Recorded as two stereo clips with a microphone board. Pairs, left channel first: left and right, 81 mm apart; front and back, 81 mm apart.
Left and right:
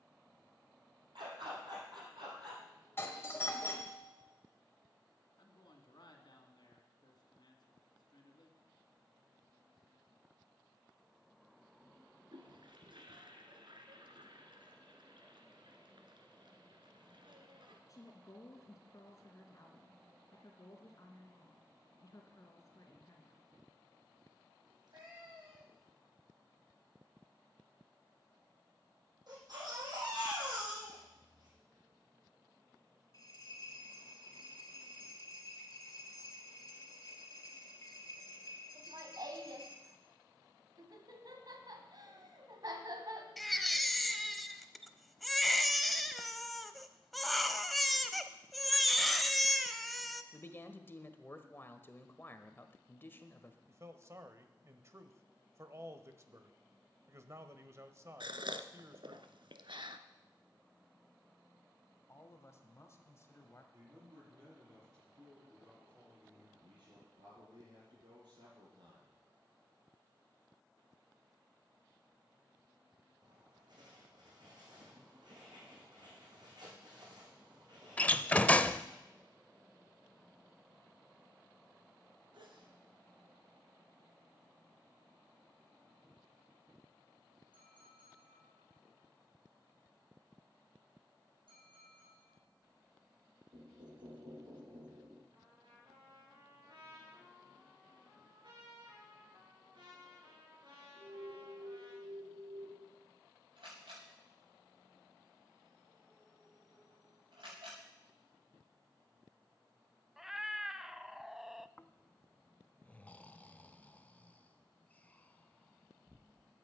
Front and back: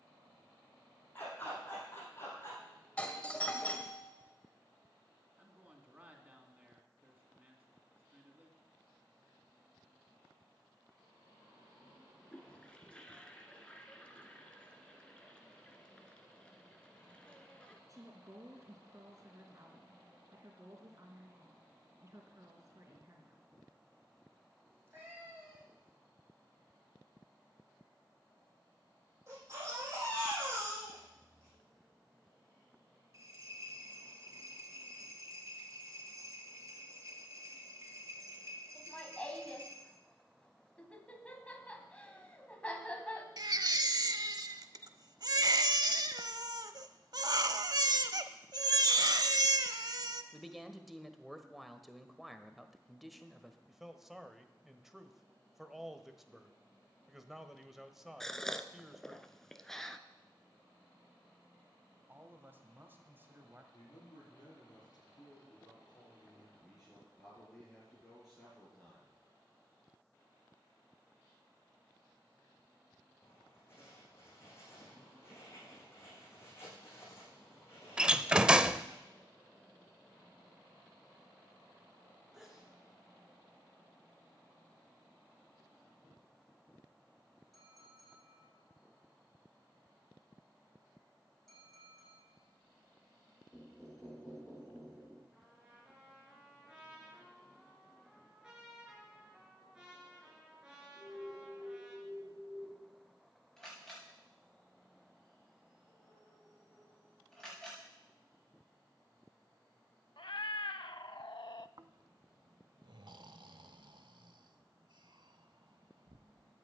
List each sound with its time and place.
1.1 s a dog barking: 70° right, 5 m; by 2.6 s 60° right, 4.5 m
3.0 s a doorbell: 60° left, 1.7 m
5.4 s a man speaking: 110° left, 2.5 m
12.3 s a toilet flushing: 75° right, 1.6 m
17.9 s a woman speaking: 135° left, 3 m
24.6 s a cat meowing: 120° right, 7.5 m
29.3 s a baby crying: 125° right, 7.5 m
33.1 s a bell: 130° left, 3 m
38.8 s laughter: 70° right, 2 m
43.4 s a baby crying: straight behind, 0.7 m
50.3 s a man speaking: 90° left, 1.1 m
53.7 s a man speaking: 95° right, 1.1 m
58.2 s a gasp: 85° right, 0.8 m
62.1 s a man speaking: 130° left, 1.6 m
63.7 s a man speaking: 35° right, 5.5 m
66.6 s a man speaking: 90° right, 6 m
73.2 s writing: 60° right, 5.5 m
78.0 s a door slam: 120° left, 0.5 m
82.3 s a sneeze: 95° right, 3.5 m
87.5 s a clink: 85° right, 8.5 m
93.5 s knocking: 90° right, 5.5 m
95.3 s a trumpet: 100° right, 6 m
101.0 s an alarm: 55° right, 5 m
103.6 s a camera shutter: 85° right, 9 m
110.2 s a cat meowing: 5° right, 0.5 m
111.8 s snoring: 160° left, 0.5 m